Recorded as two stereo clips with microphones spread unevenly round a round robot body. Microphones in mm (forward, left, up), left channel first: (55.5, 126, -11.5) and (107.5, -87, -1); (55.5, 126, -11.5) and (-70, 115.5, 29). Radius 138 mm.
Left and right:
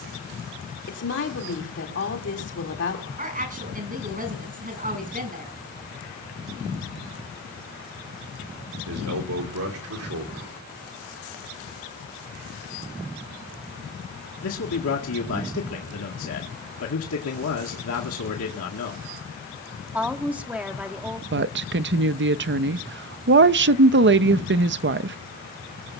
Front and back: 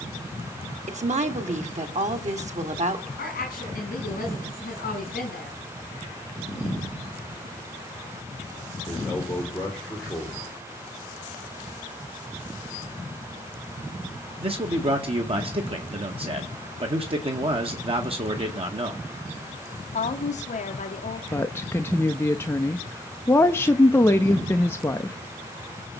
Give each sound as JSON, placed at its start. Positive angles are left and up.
{"t": 0.9, "sound": "a woman speaking", "azimuth_deg": 150, "distance_m": 2.5}
{"t": 3.2, "sound": "a woman speaking", "azimuth_deg": -25, "distance_m": 7.5}
{"t": 8.9, "sound": "a man speaking", "azimuth_deg": -80, "distance_m": 3.0}
{"t": 14.4, "sound": "a man speaking", "azimuth_deg": 135, "distance_m": 1.9}
{"t": 19.9, "sound": "a woman speaking", "azimuth_deg": 10, "distance_m": 1.6}
{"t": 21.3, "sound": "a woman speaking", "azimuth_deg": -55, "distance_m": 0.6}